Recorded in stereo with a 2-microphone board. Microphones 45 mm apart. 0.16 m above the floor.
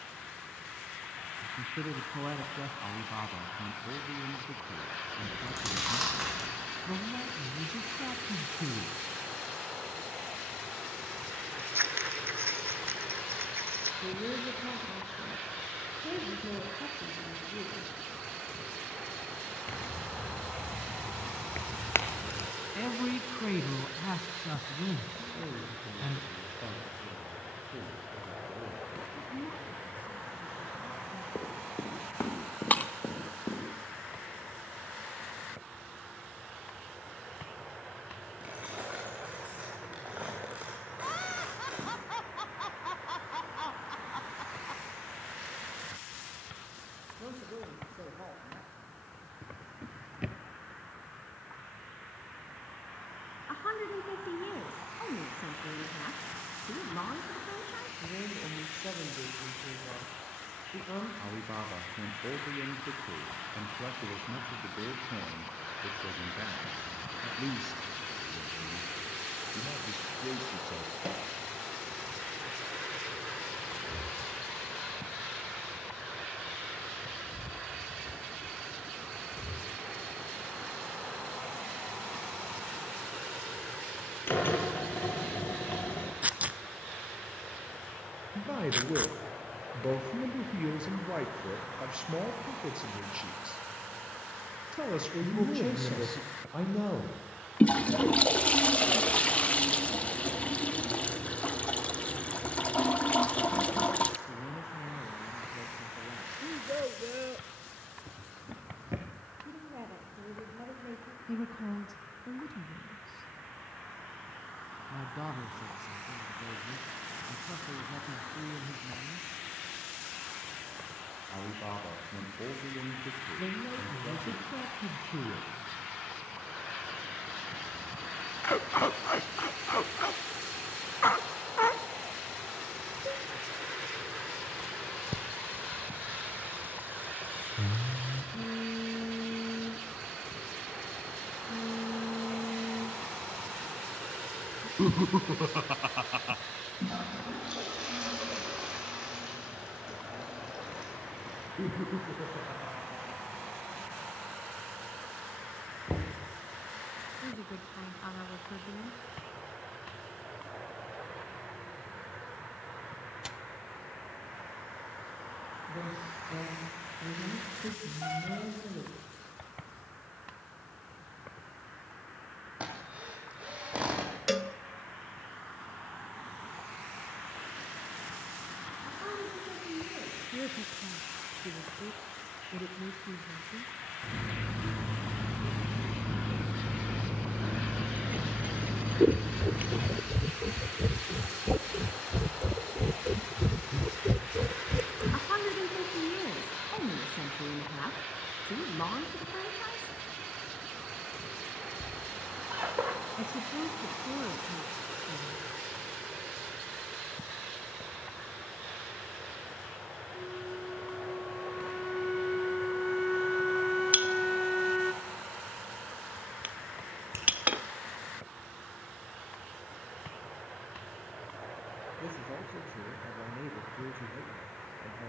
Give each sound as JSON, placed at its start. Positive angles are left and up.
{"t": 1.4, "sound": "a man speaking", "side_deg": -35, "distance_m": 1.4}
{"t": 2.8, "sound": "a man speaking", "side_deg": 30, "distance_m": 1.2}
{"t": 5.2, "sound": "chewing", "side_deg": -10, "distance_m": 8.0}
{"t": 6.9, "sound": "a man speaking", "side_deg": -15, "distance_m": 1.6}
{"t": 11.6, "sound": "scissors", "side_deg": -60, "distance_m": 1.1}
{"t": 14.0, "sound": "a woman speaking", "side_deg": 0, "distance_m": 5.0}
{"t": 19.7, "sound": "tearing paper", "side_deg": 65, "distance_m": 2.0}
{"t": 22.8, "sound": "a man speaking", "side_deg": 5, "distance_m": 1.7}
{"t": 25.2, "sound": "a man speaking", "side_deg": -55, "distance_m": 5.5}
{"t": 29.1, "sound": "a woman speaking", "side_deg": 45, "distance_m": 2.0}
{"t": 31.4, "sound": "running footsteps", "side_deg": 70, "distance_m": 5.0}
{"t": 32.7, "sound": "breaking glass", "side_deg": 35, "distance_m": 1.2}
{"t": 38.4, "sound": "keys jangling", "side_deg": -30, "distance_m": 8.5}
{"t": 41.0, "sound": "laughter", "side_deg": 20, "distance_m": 1.7}
{"t": 47.2, "sound": "a man speaking", "side_deg": -50, "distance_m": 6.0}
{"t": 49.4, "sound": "a drawer", "side_deg": -20, "distance_m": 1.9}
{"t": 53.5, "sound": "a woman speaking", "side_deg": 50, "distance_m": 2.0}
{"t": 58.0, "sound": "a woman speaking", "side_deg": 50, "distance_m": 4.5}
{"t": 61.2, "sound": "a man speaking", "side_deg": -45, "distance_m": 3.0}
{"t": 67.2, "sound": "a man speaking", "side_deg": 5, "distance_m": 2.5}
{"t": 71.0, "sound": "a microwave", "side_deg": -25, "distance_m": 3.5}
{"t": 73.8, "sound": "breathing", "side_deg": -10, "distance_m": 6.0}
{"t": 77.3, "sound": "footsteps", "side_deg": 15, "distance_m": 2.5}
{"t": 84.3, "sound": "a drill", "side_deg": 50, "distance_m": 4.0}
{"t": 86.2, "sound": "tearing paper", "side_deg": -35, "distance_m": 0.7}
{"t": 88.3, "sound": "a man speaking", "side_deg": -25, "distance_m": 3.5}
{"t": 95.2, "sound": "a man speaking", "side_deg": 10, "distance_m": 5.5}
{"t": 97.6, "sound": "a toilet flushing", "side_deg": 30, "distance_m": 1.3}
{"t": 104.3, "sound": "a man speaking", "side_deg": 70, "distance_m": 3.0}
{"t": 106.4, "sound": "a child speaking", "side_deg": -70, "distance_m": 1.7}
{"t": 108.1, "sound": "a drawer", "side_deg": -65, "distance_m": 3.5}
{"t": 109.5, "sound": "a woman speaking", "side_deg": -65, "distance_m": 4.5}
{"t": 111.3, "sound": "a woman speaking", "side_deg": 0, "distance_m": 1.2}
{"t": 114.9, "sound": "a man speaking", "side_deg": -10, "distance_m": 1.2}
{"t": 121.3, "sound": "a man speaking", "side_deg": 40, "distance_m": 5.0}
{"t": 123.4, "sound": "a man speaking", "side_deg": 65, "distance_m": 3.0}
{"t": 128.4, "sound": "a dog barking", "side_deg": 55, "distance_m": 0.9}
{"t": 133.1, "sound": "a cowbell", "side_deg": -60, "distance_m": 1.6}
{"t": 135.1, "sound": "singing", "side_deg": -45, "distance_m": 1.7}
{"t": 138.3, "sound": "a phone buzzing", "side_deg": 75, "distance_m": 4.0}
{"t": 144.8, "sound": "laughter", "side_deg": -40, "distance_m": 1.4}
{"t": 146.8, "sound": "a toilet flushing", "side_deg": -20, "distance_m": 10.0}
{"t": 151.6, "sound": "laughter", "side_deg": -30, "distance_m": 3.0}
{"t": 155.9, "sound": "knocking", "side_deg": -15, "distance_m": 4.0}
{"t": 157.2, "sound": "a woman speaking", "side_deg": 45, "distance_m": 1.4}
{"t": 163.2, "sound": "tearing paper", "side_deg": -15, "distance_m": 1.0}
{"t": 165.7, "sound": "a woman speaking", "side_deg": -25, "distance_m": 6.5}
{"t": 168.0, "sound": "a cat meowing", "side_deg": -65, "distance_m": 8.5}
{"t": 172.6, "sound": "a drill", "side_deg": -30, "distance_m": 8.0}
{"t": 174.3, "sound": "a cowbell", "side_deg": -5, "distance_m": 1.2}
{"t": 178.8, "sound": "a woman speaking", "side_deg": -55, "distance_m": 9.5}
{"t": 180.3, "sound": "a woman speaking", "side_deg": 30, "distance_m": 1.9}
{"t": 184.0, "sound": "cutlery clinking", "side_deg": -35, "distance_m": 1.9}
{"t": 189.0, "sound": "scissors", "side_deg": -25, "distance_m": 0.7}
{"t": 195.1, "sound": "a woman speaking", "side_deg": 35, "distance_m": 2.5}
{"t": 201.8, "sound": "a squeak", "side_deg": -45, "distance_m": 3.0}
{"t": 203.2, "sound": "a woman speaking", "side_deg": -25, "distance_m": 2.0}
{"t": 210.1, "sound": "a flute", "side_deg": 0, "distance_m": 1.5}
{"t": 213.9, "sound": "a pop", "side_deg": -35, "distance_m": 1.2}
{"t": 217.1, "sound": "a finger snap", "side_deg": -70, "distance_m": 5.0}
{"t": 222.0, "sound": "a man speaking", "side_deg": -50, "distance_m": 3.5}